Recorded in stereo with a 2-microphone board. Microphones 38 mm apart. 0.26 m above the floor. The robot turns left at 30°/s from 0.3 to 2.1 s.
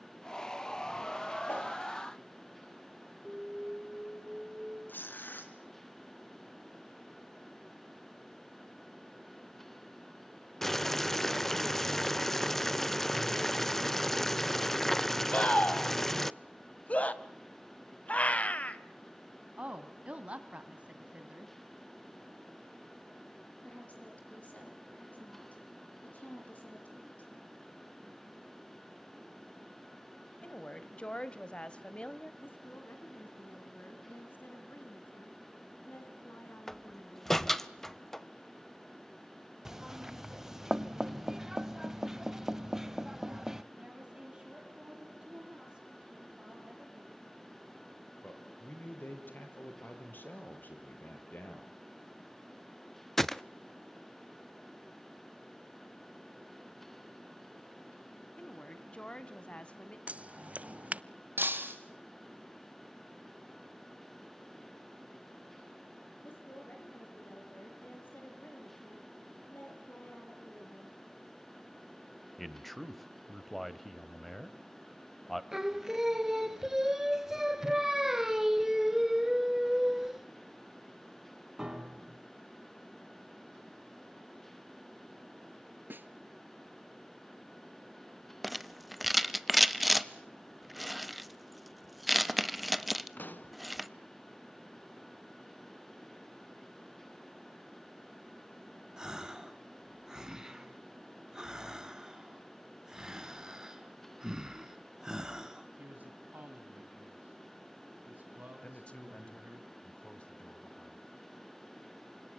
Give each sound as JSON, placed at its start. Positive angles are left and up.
{"t": 1.5, "sound": "a whoosh", "side_deg": 70, "distance_m": 8.0}
{"t": 3.2, "sound": "an alarm", "side_deg": 15, "distance_m": 7.5}
{"t": 4.9, "sound": "tearing paper", "side_deg": 65, "distance_m": 4.0}
{"t": 10.6, "sound": "boiling", "side_deg": 10, "distance_m": 0.5}
{"t": 15.3, "sound": "a scream", "side_deg": 40, "distance_m": 2.0}
{"t": 19.6, "sound": "a woman speaking", "side_deg": -35, "distance_m": 2.0}
{"t": 23.6, "sound": "a woman speaking", "side_deg": 40, "distance_m": 10.0}
{"t": 30.4, "sound": "a woman speaking", "side_deg": 30, "distance_m": 1.8}
{"t": 32.4, "sound": "a woman speaking", "side_deg": 70, "distance_m": 2.5}
{"t": 36.7, "sound": "a door slam", "side_deg": 10, "distance_m": 1.1}
{"t": 39.6, "sound": "knocking", "side_deg": -10, "distance_m": 1.0}
{"t": 43.8, "sound": "a woman speaking", "side_deg": -20, "distance_m": 7.5}
{"t": 48.2, "sound": "a man speaking", "side_deg": 60, "distance_m": 6.0}
{"t": 53.2, "sound": "a gunshot", "side_deg": 10, "distance_m": 0.6}
{"t": 58.4, "sound": "a woman speaking", "side_deg": 35, "distance_m": 2.0}
{"t": 60.1, "sound": "scissors", "side_deg": -40, "distance_m": 0.5}
{"t": 61.4, "sound": "breaking glass", "side_deg": -85, "distance_m": 3.5}
{"t": 66.2, "sound": "a woman speaking", "side_deg": 60, "distance_m": 8.5}
{"t": 72.4, "sound": "a man speaking", "side_deg": 5, "distance_m": 1.6}
{"t": 75.5, "sound": "singing", "side_deg": -10, "distance_m": 1.0}
{"t": 81.6, "sound": "a piano", "side_deg": -15, "distance_m": 3.5}
{"t": 85.9, "sound": "a snare drum", "side_deg": -65, "distance_m": 1.2}
{"t": 88.4, "sound": "a rattle", "side_deg": 0, "distance_m": 0.9}
{"t": 93.2, "sound": "a pop", "side_deg": 60, "distance_m": 0.7}
{"t": 99.0, "sound": "a gasp", "side_deg": -15, "distance_m": 2.0}
{"t": 105.8, "sound": "a man speaking", "side_deg": -50, "distance_m": 2.5}
{"t": 108.6, "sound": "a man speaking", "side_deg": 35, "distance_m": 1.9}